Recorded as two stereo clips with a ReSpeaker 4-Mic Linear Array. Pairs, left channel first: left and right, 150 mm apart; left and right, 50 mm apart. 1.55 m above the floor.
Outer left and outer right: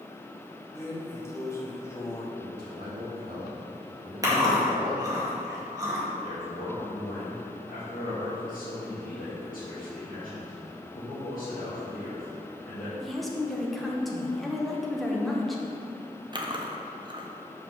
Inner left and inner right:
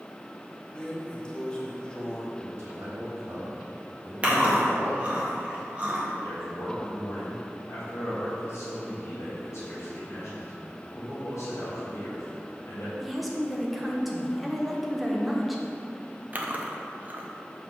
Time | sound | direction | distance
0.8 | a drawer | 20° left (ahead or behind) | 0.9 m
2.4 | a man speaking | 55° right (ahead or behind) | 2.0 m
4.2 | chewing | 25° right (ahead or behind) | 1.9 m
6.2 | a man speaking | 70° left (ahead or behind) | 2 m
13.0 | a woman speaking | centre (ahead or behind) | 1.2 m
16.3 | chewing | 30° right (ahead or behind) | 0.7 m